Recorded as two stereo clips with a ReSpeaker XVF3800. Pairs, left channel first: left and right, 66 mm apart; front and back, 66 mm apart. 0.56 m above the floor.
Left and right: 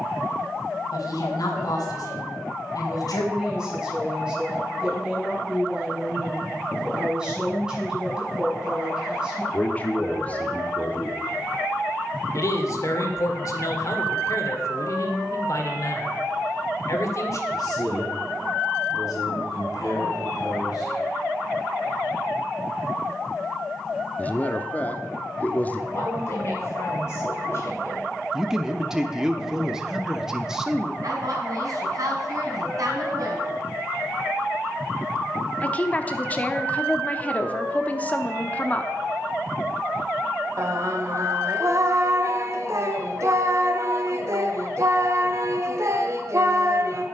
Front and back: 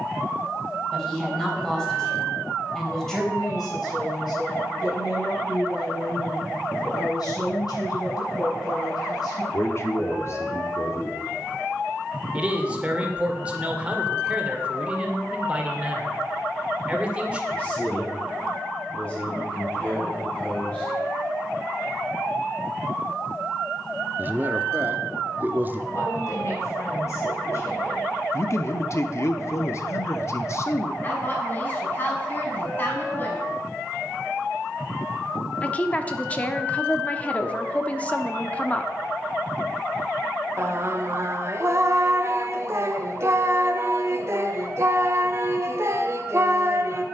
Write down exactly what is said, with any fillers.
But he had not lost his head, and with jerky pieces here and there, it may not be why you're mean, but I was slow and treated at the court for like asking. Great jewels that you've got here. It is very important to know how to prepare their food in an vital manner. Everything should be sealed. Was it compare composed? As a matter of fact, it was the... Why won't they make friends if we can't get it? You can imitate the old fellow's handwriting soon. I bought nice for Pal here and he found it away. I came back to the chair and covered my head over, hoping someone would come up. Um,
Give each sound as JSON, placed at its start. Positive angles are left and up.
{"t": 0.9, "sound": "a woman speaking", "azimuth_deg": 85, "distance_m": 3.5}
{"t": 3.3, "sound": "a woman speaking", "azimuth_deg": -10, "distance_m": 5.5}
{"t": 9.5, "sound": "a man speaking", "azimuth_deg": 30, "distance_m": 1.7}
{"t": 12.3, "sound": "a man speaking", "azimuth_deg": 110, "distance_m": 1.9}
{"t": 17.5, "sound": "a man speaking", "azimuth_deg": 75, "distance_m": 4.0}
{"t": 24.2, "sound": "a man speaking", "azimuth_deg": 140, "distance_m": 0.8}
{"t": 25.9, "sound": "a woman speaking", "azimuth_deg": 45, "distance_m": 5.5}
{"t": 28.3, "sound": "a man speaking", "azimuth_deg": -10, "distance_m": 0.8}
{"t": 31.0, "sound": "a woman speaking", "azimuth_deg": -60, "distance_m": 5.0}
{"t": 35.6, "sound": "a woman speaking", "azimuth_deg": 50, "distance_m": 1.0}
{"t": 40.6, "sound": "singing", "azimuth_deg": -130, "distance_m": 0.9}